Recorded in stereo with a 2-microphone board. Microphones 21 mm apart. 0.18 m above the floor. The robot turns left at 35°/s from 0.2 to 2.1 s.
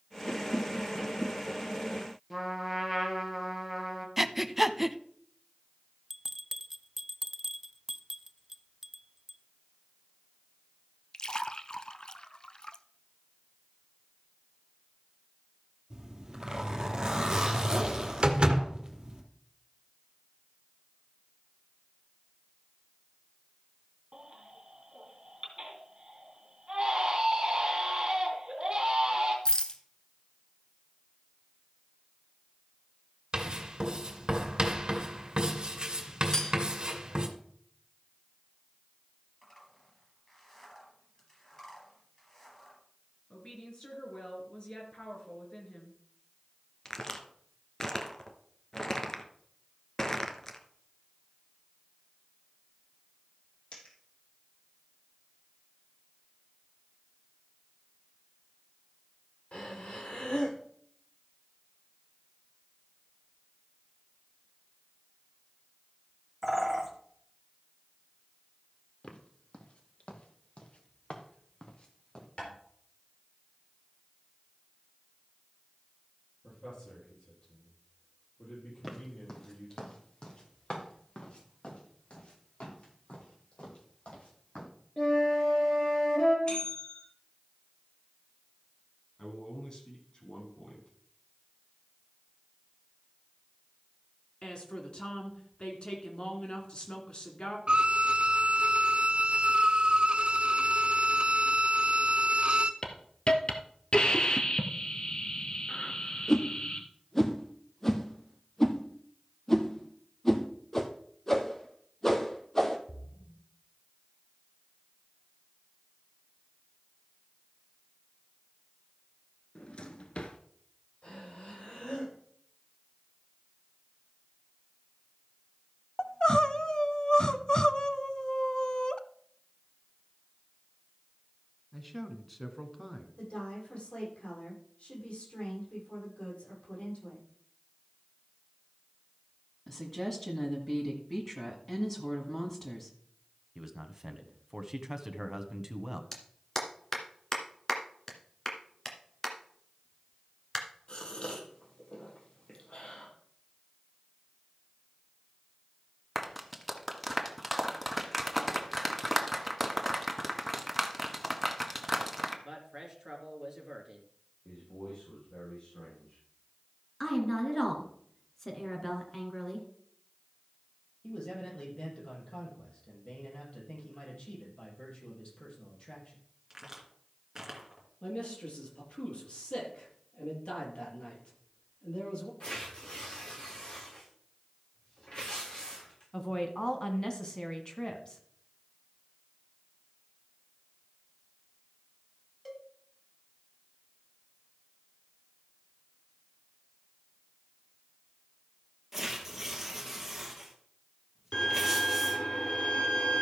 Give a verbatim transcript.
Obedience to her will was yet powerful within him. Professor, he said to me, would it be convenient for you to... I will only speak to one point. As for the time they've taken long enough to smoke a cigar... I shouted several times. The dye for slate color should be strained before the goods are put into it. A suggestion of the Vedic Vitra and his horde of monsters. He was not offended, for she trusted her husband too well. Trouble was averted. His voice was very strange. I am not at all, said Arabella angrily. He was evidently bent upon conquest, and vain enough to think he might achieve it by virtue of his personal attraction. My mistress's papoose was sick, and it died that night. And there was one... Avoid all unnecessary trips.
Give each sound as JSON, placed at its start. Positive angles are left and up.
{"t": 0.3, "sound": "knocking", "side_deg": 40, "distance_m": 2.5}
{"t": 2.3, "sound": "a trumpet", "side_deg": 0, "distance_m": 3.0}
{"t": 4.2, "sound": "breathing", "side_deg": -15, "distance_m": 0.5}
{"t": 6.1, "sound": "a bell", "side_deg": -20, "distance_m": 0.5}
{"t": 11.1, "sound": "a splash", "side_deg": 40, "distance_m": 0.5}
{"t": 15.9, "sound": "a zipper", "side_deg": -35, "distance_m": 2.5}
{"t": 18.2, "sound": "a door slam", "side_deg": -55, "distance_m": 1.8}
{"t": 24.1, "sound": "a baby crying", "side_deg": -45, "distance_m": 3.0}
{"t": 29.4, "sound": "a rattle", "side_deg": 45, "distance_m": 0.8}
{"t": 33.3, "sound": "writing", "side_deg": -45, "distance_m": 2.0}
{"t": 36.3, "sound": "cutlery clinking", "side_deg": 30, "distance_m": 1.0}
{"t": 39.4, "sound": "a zipper", "side_deg": 20, "distance_m": 4.5}
{"t": 43.3, "sound": "a woman speaking", "side_deg": 45, "distance_m": 3.0}
{"t": 46.9, "sound": "a crack", "side_deg": 25, "distance_m": 1.3}
{"t": 53.7, "sound": "a dropped coin", "side_deg": 70, "distance_m": 3.5}
{"t": 59.5, "sound": "breathing", "side_deg": 70, "distance_m": 2.0}
{"t": 66.4, "sound": "a bird", "side_deg": 0, "distance_m": 3.0}
{"t": 69.0, "sound": "footsteps", "side_deg": 65, "distance_m": 1.9}
{"t": 72.4, "sound": "tapping", "side_deg": 65, "distance_m": 4.0}
{"t": 76.4, "sound": "a man speaking", "side_deg": 50, "distance_m": 6.0}
{"t": 78.8, "sound": "footsteps", "side_deg": 10, "distance_m": 2.5}
{"t": 85.0, "sound": "a flute", "side_deg": 45, "distance_m": 3.5}
{"t": 86.5, "sound": "a bell", "side_deg": 55, "distance_m": 3.0}
{"t": 89.2, "sound": "a man speaking", "side_deg": 40, "distance_m": 5.5}
{"t": 94.4, "sound": "a woman speaking", "side_deg": 50, "distance_m": 2.5}
{"t": 97.7, "sound": "a violin", "side_deg": -60, "distance_m": 0.6}
{"t": 102.8, "sound": "a hiss", "side_deg": 50, "distance_m": 1.4}
{"t": 106.3, "sound": "a whoosh", "side_deg": 15, "distance_m": 1.5}
{"t": 112.9, "sound": "a splash", "side_deg": -35, "distance_m": 3.5}
{"t": 119.5, "sound": "a drawer", "side_deg": 65, "distance_m": 1.0}
{"t": 121.0, "sound": "breathing", "side_deg": 75, "distance_m": 7.5}
{"t": 126.0, "sound": "crying", "side_deg": 40, "distance_m": 0.5}
{"t": 131.7, "sound": "a man speaking", "side_deg": 0, "distance_m": 1.4}
{"t": 133.2, "sound": "a woman speaking", "side_deg": 75, "distance_m": 6.0}
{"t": 139.7, "sound": "a woman speaking", "side_deg": 15, "distance_m": 1.6}
{"t": 143.6, "sound": "a man speaking", "side_deg": -25, "distance_m": 1.1}
{"t": 146.1, "sound": "a clap", "side_deg": 15, "distance_m": 1.8}
{"t": 150.9, "sound": "a gasp", "side_deg": 55, "distance_m": 3.5}
{"t": 156.2, "sound": "a clap", "side_deg": 0, "distance_m": 1.2}
{"t": 162.4, "sound": "a man speaking", "side_deg": -25, "distance_m": 2.5}
{"t": 164.4, "sound": "a man speaking", "side_deg": 55, "distance_m": 6.0}
{"t": 167.0, "sound": "a woman speaking", "side_deg": 15, "distance_m": 3.0}
{"t": 171.0, "sound": "a man speaking", "side_deg": 50, "distance_m": 5.0}
{"t": 176.5, "sound": "a crack", "side_deg": -20, "distance_m": 2.5}
{"t": 178.0, "sound": "a man speaking", "side_deg": 65, "distance_m": 4.5}
{"t": 182.4, "sound": "tearing paper", "side_deg": 50, "distance_m": 6.0}
{"t": 186.1, "sound": "a woman speaking", "side_deg": 35, "distance_m": 1.6}
{"t": 192.4, "sound": "a cowbell", "side_deg": 15, "distance_m": 1.5}
{"t": 198.9, "sound": "tearing paper", "side_deg": -15, "distance_m": 2.5}
{"t": 201.3, "sound": "a violin", "side_deg": 60, "distance_m": 2.5}